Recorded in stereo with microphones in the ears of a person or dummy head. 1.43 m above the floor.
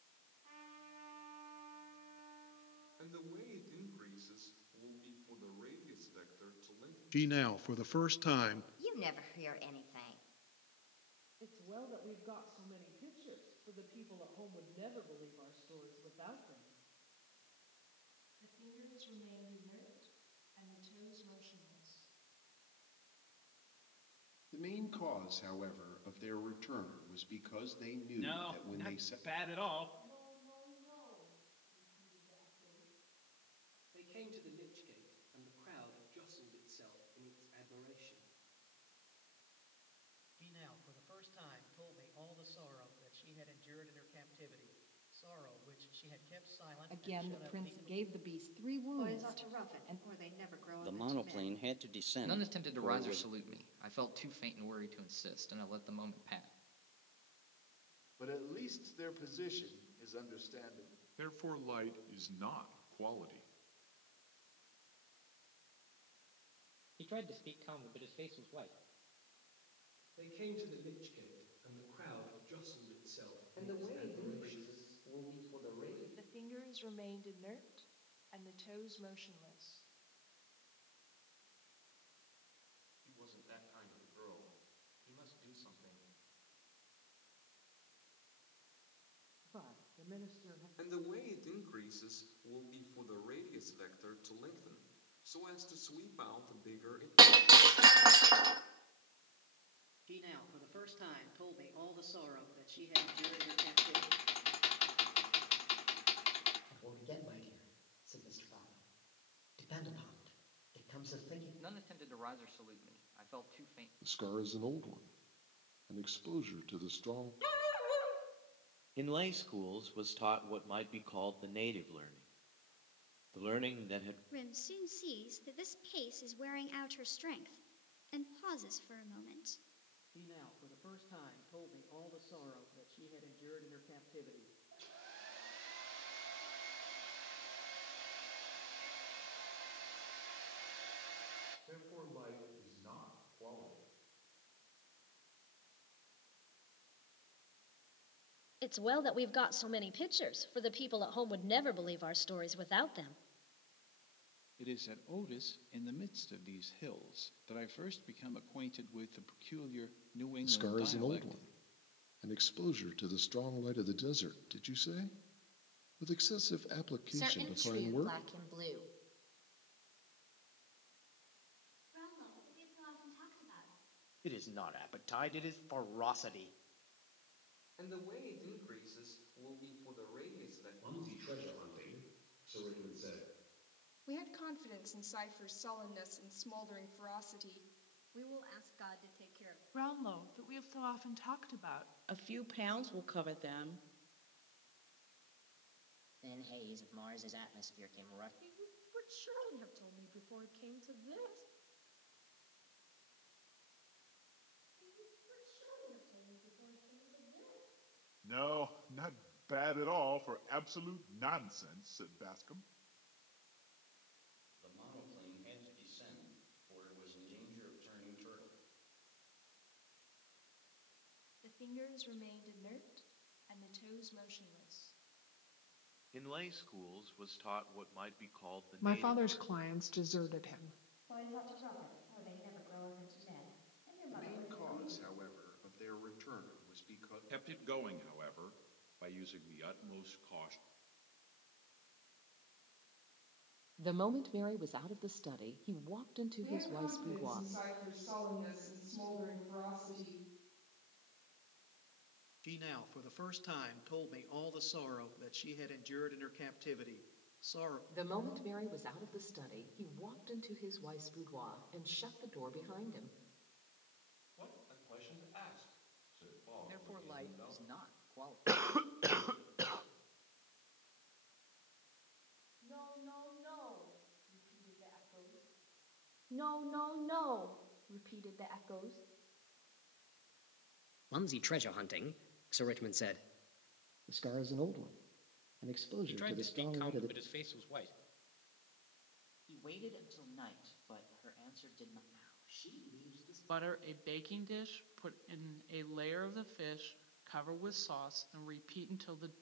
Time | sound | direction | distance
0.4 | a trumpet | 40° right (ahead or behind) | 9 m
3.0 | a man speaking | 75° right (ahead or behind) | 4 m
7.1 | a man speaking | 55° left (ahead or behind) | 0.6 m
8.8 | a woman speaking | 85° left | 1.5 m
11.4 | a woman speaking | 30° right (ahead or behind) | 2.5 m
18.4 | a woman speaking | 80° right | 9.5 m
24.5 | a man speaking | 40° left (ahead or behind) | 3 m
28.2 | a man speaking | centre (ahead or behind) | 1.3 m
30.0 | a woman speaking | 30° right (ahead or behind) | 9 m
33.9 | a man speaking | 55° right (ahead or behind) | 4.5 m
40.4 | a man speaking | 15° right (ahead or behind) | 5.5 m
46.9 | a woman speaking | 35° right (ahead or behind) | 1.5 m
49.0 | a woman speaking | 70° right (ahead or behind) | 3.5 m
50.8 | a man speaking | 25° right (ahead or behind) | 0.5 m
52.2 | a man speaking | 65° right (ahead or behind) | 1.4 m
58.2 | a man speaking | 15° left (ahead or behind) | 4 m
61.2 | a man speaking | 85° right | 1.3 m
67.0 | a man speaking | 35° right (ahead or behind) | 1.3 m
70.2 | a man speaking | 75° right (ahead or behind) | 6.5 m
73.6 | a man speaking | 45° left (ahead or behind) | 5 m
76.2 | a woman speaking | 5° left (ahead or behind) | 2 m
83.0 | a man speaking | 80° right | 7 m
89.5 | a woman speaking | 20° right (ahead or behind) | 1.9 m
90.8 | a man speaking | 80° left | 4 m
97.2 | breaking glass | 25° right (ahead or behind) | 1.2 m
100.1 | a man speaking | 50° right (ahead or behind) | 3 m
103.0 | typing on a keyboard | 35° left (ahead or behind) | 1.5 m
106.7 | a man speaking | 35° left (ahead or behind) | 5.5 m
111.6 | a man speaking | 5° right (ahead or behind) | 1.7 m
114.0 | a man speaking | 25° right (ahead or behind) | 1.0 m
117.4 | a dog barking | 20° left (ahead or behind) | 4.5 m
119.0 | a man speaking | 25° right (ahead or behind) | 1.0 m
124.3 | a woman speaking | 50° left (ahead or behind) | 1.2 m
130.1 | a man speaking | 30° left (ahead or behind) | 2 m
134.7 | a hair dryer | 60° right (ahead or behind) | 1.5 m
141.7 | a man speaking | 15° right (ahead or behind) | 7 m
148.6 | a woman speaking | 25° left (ahead or behind) | 1.0 m
154.6 | a man speaking | 35° left (ahead or behind) | 1.1 m
160.4 | a man speaking | 40° left (ahead or behind) | 0.9 m
167.1 | a woman speaking | 20° right (ahead or behind) | 2 m
171.9 | a woman speaking | 80° right | 6.5 m
174.2 | a man speaking | 35° left (ahead or behind) | 1.0 m
177.8 | a man speaking | 25° left (ahead or behind) | 6 m
180.8 | a man speaking | 45° right (ahead or behind) | 5.5 m
184.1 | a woman speaking | 20° left (ahead or behind) | 3 m
188.1 | a woman speaking | 75° right (ahead or behind) | 1.9 m
189.7 | a woman speaking | 80° left | 1.4 m
192.1 | a woman speaking | 40° right (ahead or behind) | 1.2 m
196.2 | a man speaking | 20° right (ahead or behind) | 2.5 m
198.4 | a woman speaking | 85° right | 1.7 m
204.8 | a woman speaking | 80° right | 8 m
208.2 | a man speaking | 15° right (ahead or behind) | 0.8 m
214.6 | a man speaking | 40° right (ahead or behind) | 7.5 m
221.4 | a woman speaking | 70° left (ahead or behind) | 2.5 m
226.1 | a man speaking | 5° right (ahead or behind) | 1.1 m
228.8 | a woman speaking | 85° left | 0.9 m
231.1 | a woman speaking | 55° left (ahead or behind) | 7 m
234.1 | a man speaking | 70° left (ahead or behind) | 4 m
237.3 | a man speaking | 60° right (ahead or behind) | 2 m
243.8 | a woman speaking | 20° right (ahead or behind) | 0.8 m
246.4 | a woman speaking | 35° right (ahead or behind) | 9 m
252.4 | a man speaking | 70° left (ahead or behind) | 1.6 m
257.9 | a woman speaking | 15° right (ahead or behind) | 4 m
264.4 | a man speaking | 40° left (ahead or behind) | 7.5 m
266.7 | a man speaking | 20° right (ahead or behind) | 1.9 m
268.5 | a cough | 10° right (ahead or behind) | 0.9 m
272.6 | a woman speaking | 10° right (ahead or behind) | 8 m
276.3 | a woman speaking | 15° right (ahead or behind) | 2 m
281.1 | a man speaking | 60° left (ahead or behind) | 0.8 m
284.1 | a man speaking | 35° right (ahead or behind) | 0.9 m
286.1 | a man speaking | 50° left (ahead or behind) | 1.4 m
289.5 | a man speaking | 30° left (ahead or behind) | 2.5 m
292.1 | a man speaking | 80° left | 5.5 m
293.5 | a woman speaking | 75° right (ahead or behind) | 0.9 m